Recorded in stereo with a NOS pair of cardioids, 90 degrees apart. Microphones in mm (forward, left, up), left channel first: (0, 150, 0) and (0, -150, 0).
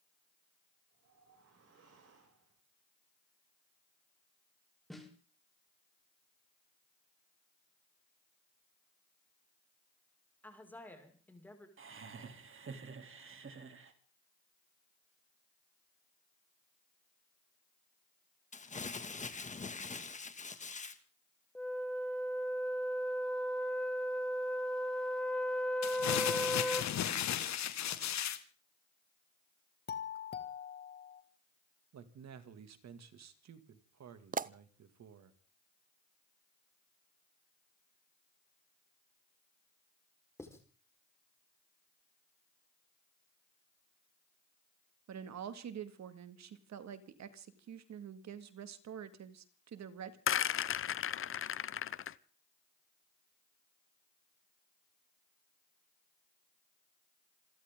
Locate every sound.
0.9 s a whoosh: 50° right, 7 m
4.9 s a snare drum: straight ahead, 4 m
10.4 s a woman speaking: 5° left, 5.5 m
11.8 s laughter: 45° right, 3 m
18.5 s crumpling: 25° left, 2 m
21.6 s a flute: 5° left, 1.7 m
25.8 s crumpling: 65° left, 1.8 m
29.9 s a doorbell: 35° left, 2 m
31.9 s a man speaking: 60° right, 2.5 m
34.3 s a pop: 30° right, 0.6 m
40.4 s writing: 10° left, 4.5 m
45.1 s a woman speaking: 65° right, 2 m
50.3 s a rattle: 45° left, 0.8 m